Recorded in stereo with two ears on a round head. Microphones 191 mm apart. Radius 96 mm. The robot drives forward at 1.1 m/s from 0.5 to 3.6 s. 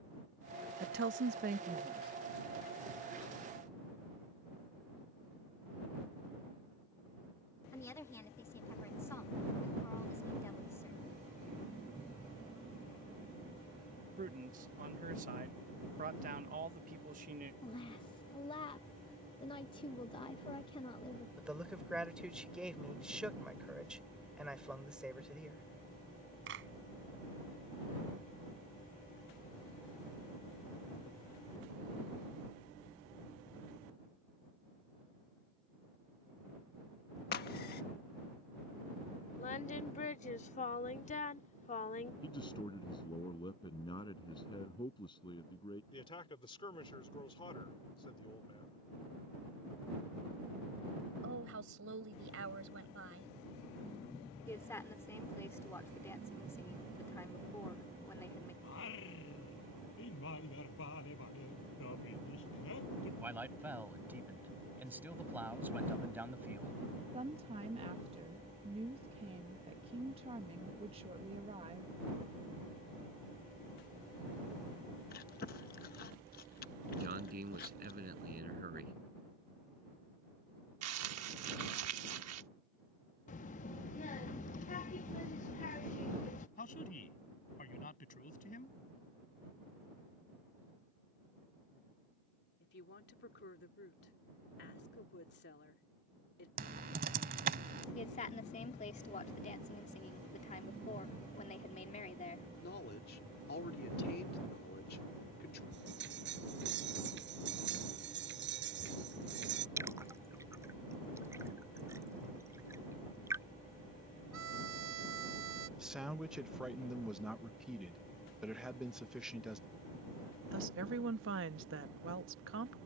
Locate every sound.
0.8 s a woman speaking: 40° right (ahead or behind); by 2.1 s 20° right (ahead or behind)
7.7 s a woman speaking: 15° left (ahead or behind)
14.2 s a man speaking: 40° right (ahead or behind)
17.6 s a woman speaking: 25° left (ahead or behind)
21.4 s a man speaking: 5° right (ahead or behind)
26.5 s a clap: 60° right (ahead or behind)
37.3 s a crack: 50° left (ahead or behind)
39.4 s singing: 35° left (ahead or behind)
42.2 s a man speaking: 20° left (ahead or behind)
45.9 s a man speaking: 25° left (ahead or behind)
51.2 s a woman speaking: 65° right (ahead or behind)
54.5 s a woman speaking: 15° left (ahead or behind)
58.6 s singing: 65° left (ahead or behind)
63.2 s a man speaking: 10° right (ahead or behind)
67.1 s a woman speaking: 25° right (ahead or behind)
75.1 s chewing: 45° left (ahead or behind)
77.0 s a man speaking: 45° right (ahead or behind)
80.8 s crumpling: 80° right
83.3 s a child speaking: 35° left (ahead or behind)
86.6 s a man speaking: 40° left (ahead or behind)
92.6 s a woman speaking: 55° left (ahead or behind)
96.6 s typing on a keyboard: 45° right (ahead or behind)
98.0 s a woman speaking: 35° left (ahead or behind)
102.6 s a man speaking: 45° left (ahead or behind)
105.7 s a bell: 55° right (ahead or behind)
109.8 s a splash: 15° right (ahead or behind)
114.3 s a violin: 70° right (ahead or behind)
115.8 s a man speaking: 5° right (ahead or behind)
120.5 s a woman speaking: 60° right (ahead or behind)